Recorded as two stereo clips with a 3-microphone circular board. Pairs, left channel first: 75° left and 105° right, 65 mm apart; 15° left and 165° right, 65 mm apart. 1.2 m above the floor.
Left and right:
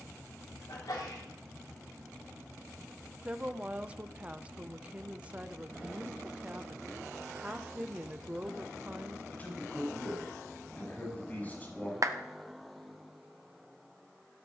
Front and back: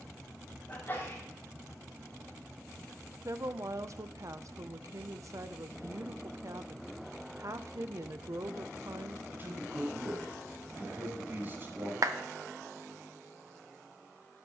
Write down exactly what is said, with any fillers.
Several miles will pass when we came inside of a beautiful cabin, half hidden in a grove of pines and beeches.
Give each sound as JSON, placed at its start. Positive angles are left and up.
{"t": 0.7, "sound": "a sneeze", "azimuth_deg": 70, "distance_m": 3.0}
{"t": 3.2, "sound": "a woman speaking", "azimuth_deg": -170, "distance_m": 0.7}
{"t": 9.3, "sound": "a man speaking", "azimuth_deg": 140, "distance_m": 6.5}
{"t": 12.0, "sound": "a clap", "azimuth_deg": -135, "distance_m": 0.7}